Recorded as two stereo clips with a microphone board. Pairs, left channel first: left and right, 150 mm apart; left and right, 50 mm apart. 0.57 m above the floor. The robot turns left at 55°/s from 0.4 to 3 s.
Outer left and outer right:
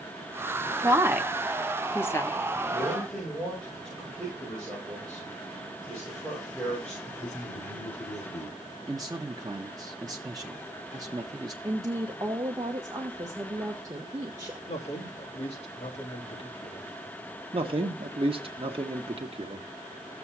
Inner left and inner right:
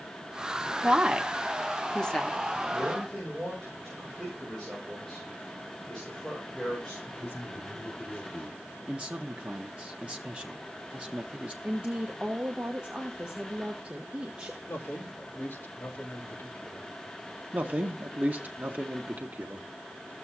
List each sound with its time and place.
0.8 s a woman speaking: 20° right (ahead or behind), 0.9 m; by 2.4 s 25° left (ahead or behind), 0.9 m
2.7 s a man speaking: 20° left (ahead or behind), 6.5 m; by 7.0 s 5° left (ahead or behind), 6.5 m
7.0 s a man speaking: 55° left (ahead or behind), 1.9 m
8.9 s a man speaking: 25° right (ahead or behind), 0.7 m
11.6 s a woman speaking: 25° right (ahead or behind), 1.1 m
14.7 s a man speaking: 50° left (ahead or behind), 2.0 m
17.5 s a man speaking: 40° right (ahead or behind), 1.1 m